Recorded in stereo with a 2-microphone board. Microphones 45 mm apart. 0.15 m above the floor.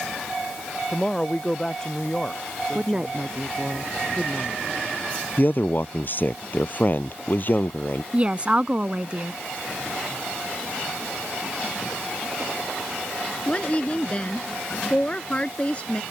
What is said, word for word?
Tomorrow we go back to New York. Good night, my dear boy. Good night. The other walking sick, their friend, was younger and... Yes, I'll go away, dear. One evening then, four hard-faced men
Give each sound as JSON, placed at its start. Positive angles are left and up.
{"t": 0.9, "sound": "a woman speaking", "side_deg": 15}
{"t": 2.8, "sound": "a woman speaking", "side_deg": -20}
{"t": 5.4, "sound": "a man speaking", "side_deg": 45}
{"t": 8.1, "sound": "a woman speaking", "side_deg": -30}
{"t": 13.5, "sound": "a woman speaking", "side_deg": 30}